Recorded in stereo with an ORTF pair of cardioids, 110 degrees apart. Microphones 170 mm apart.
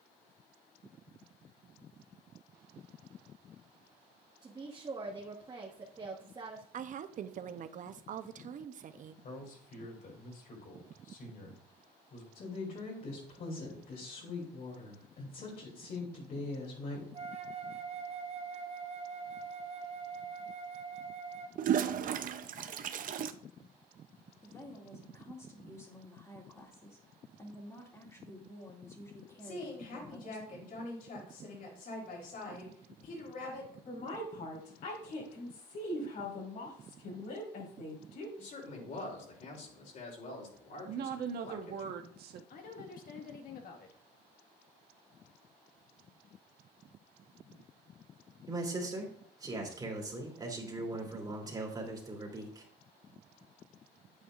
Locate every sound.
4.4 s a woman speaking: 30° right, 1.9 m
6.7 s a woman speaking: 50° right, 0.8 m
9.2 s a man speaking: 55° left, 4.5 m
12.3 s a woman speaking: 60° left, 3.5 m
17.1 s a flute: 35° right, 1.1 m
21.6 s a toilet flushing: 50° right, 0.7 m
24.4 s a woman speaking: 20° left, 2.5 m
29.4 s a woman speaking: 55° left, 4 m
33.9 s a woman speaking: 70° left, 4.5 m
38.4 s a man speaking: 55° left, 3.5 m
40.9 s a woman speaking: 65° right, 1.4 m
42.5 s a woman speaking: 55° left, 1.9 m
48.5 s a man speaking: 20° right, 3 m